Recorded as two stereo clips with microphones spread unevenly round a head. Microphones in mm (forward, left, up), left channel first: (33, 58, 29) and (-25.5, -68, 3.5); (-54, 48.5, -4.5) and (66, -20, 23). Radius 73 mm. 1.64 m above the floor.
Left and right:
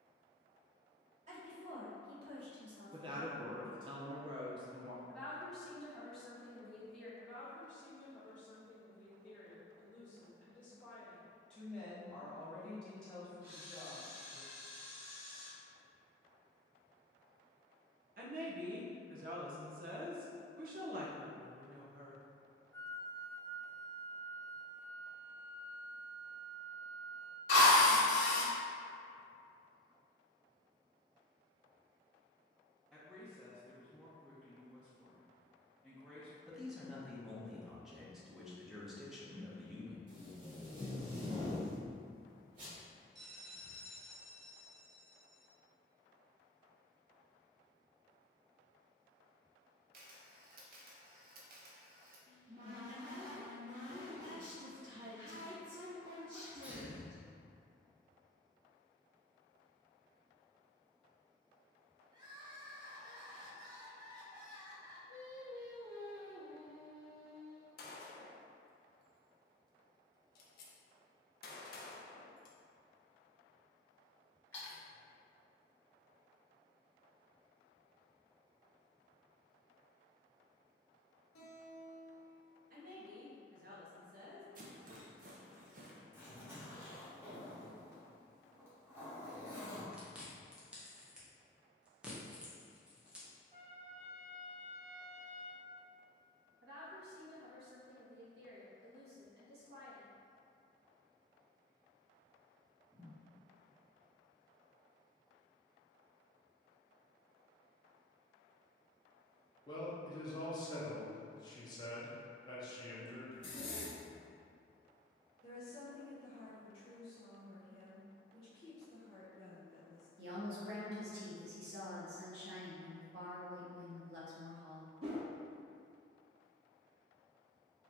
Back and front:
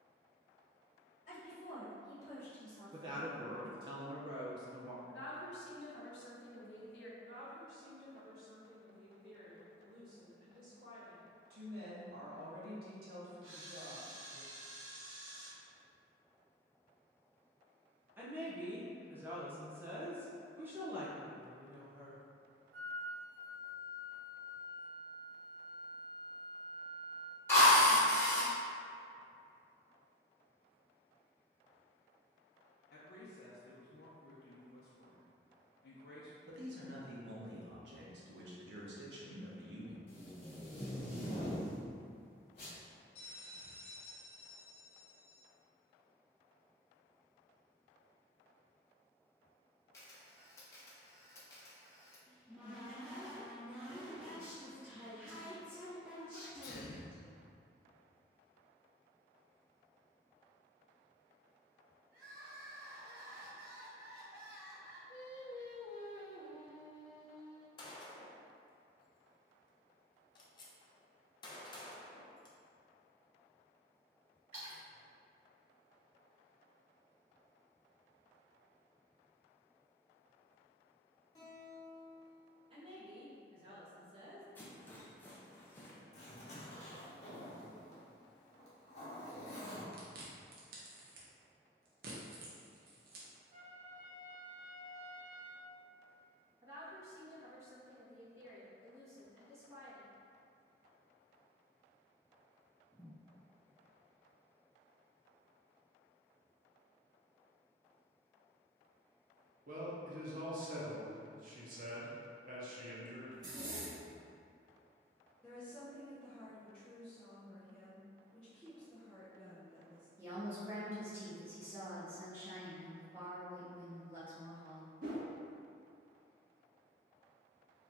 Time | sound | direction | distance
1.3 | a woman speaking | 160° right | 1.5 m
2.9 | a woman speaking | 60° right | 0.7 m
5.1 | a woman speaking | 150° left | 1.0 m
7.2 | a woman speaking | 15° right | 1.2 m
11.5 | a woman speaking | 20° right | 1.7 m
13.4 | a camera shutter | 40° right | 1.6 m
18.2 | a woman speaking | 95° right | 0.8 m
22.7 | a flute | 10° right | 0.5 m
27.5 | a drill | 75° left | 1.4 m
32.9 | a woman speaking | 150° left | 0.6 m
36.5 | a man speaking | 30° right | 1.0 m
40.1 | tape being pulled | 155° right | 2.0 m
43.1 | a bell | 150° left | 1.1 m
49.9 | a camera shutter | 140° right | 0.7 m
52.3 | a cupboard door | 105° right | 1.8 m
56.3 | a sneeze | 160° left | 0.6 m
62.1 | crying | 50° right | 1.0 m
65.1 | singing | 135° right | 0.7 m
67.8 | a gunshot | 90° left | 0.7 m
74.5 | a splash | 5° right | 1.8 m
81.3 | a guitar | 85° left | 1.6 m
82.7 | a woman speaking | 85° right | 1.0 m
84.5 | a rattle | 125° right | 0.6 m
86.1 | a zipper | 165° left | 1.1 m
89.9 | chewing | 30° right | 0.8 m
93.5 | a trumpet | 60° right | 1.0 m
96.6 | a woman speaking | 100° right | 1.7 m
102.9 | a thud | 45° left | 0.9 m
109.7 | a man speaking | 5° left | 1.1 m
113.3 | a zipper | 20° left | 1.3 m
115.4 | a woman speaking | 60° left | 0.8 m
120.2 | a woman speaking | 105° right | 1.4 m
125.0 | a whoosh | 60° right | 0.9 m